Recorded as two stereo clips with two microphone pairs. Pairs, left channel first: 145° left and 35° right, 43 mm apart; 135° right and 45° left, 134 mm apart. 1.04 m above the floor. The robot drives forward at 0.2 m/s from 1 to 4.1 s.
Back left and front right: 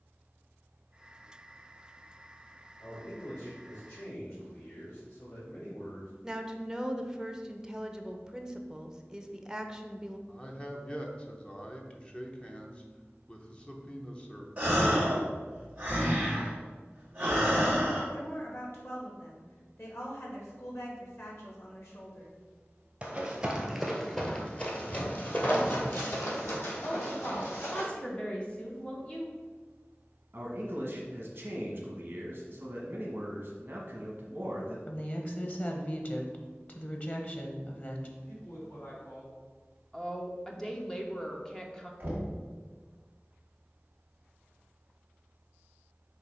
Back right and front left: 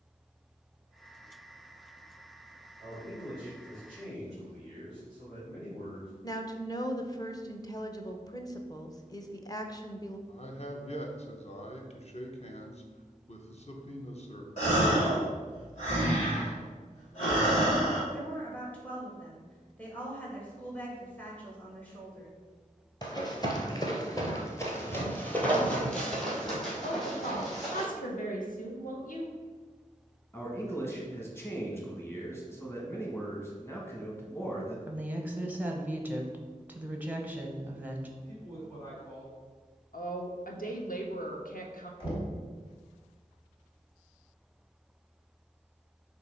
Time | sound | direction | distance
2.8 | a man speaking | 130° left | 2 m
6.2 | a woman speaking | 100° right | 0.6 m
10.3 | a man speaking | 150° right | 0.9 m
14.6 | a gasp | 100° right | 2.5 m
18.1 | a woman speaking | 145° left | 1.8 m
23.0 | running footsteps | 90° right | 1.3 m
26.8 | a woman speaking | 150° right | 1.3 m
30.3 | a man speaking | 65° right | 1.3 m
34.9 | a woman speaking | 115° left | 0.9 m
38.2 | a man speaking | 160° left | 2.5 m
39.9 | a woman speaking | 140° right | 0.9 m
42.0 | knocking | 90° right | 2.5 m